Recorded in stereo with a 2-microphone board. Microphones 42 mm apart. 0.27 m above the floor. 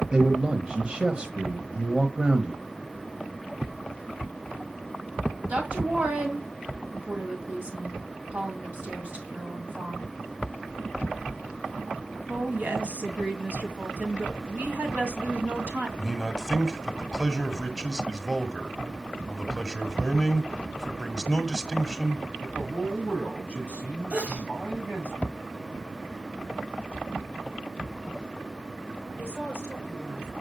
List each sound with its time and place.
0.1 s a man speaking: 25° right (ahead or behind), 1.1 m
5.5 s a woman speaking: 40° right (ahead or behind), 1.9 m
12.3 s a woman speaking: 45° right (ahead or behind), 1.9 m
16.0 s a man speaking: 5° left (ahead or behind), 1.4 m
22.4 s a man speaking: 45° right (ahead or behind), 6.5 m
24.1 s a sneeze: 30° right (ahead or behind), 1.5 m
29.2 s a woman speaking: 60° right (ahead or behind), 7 m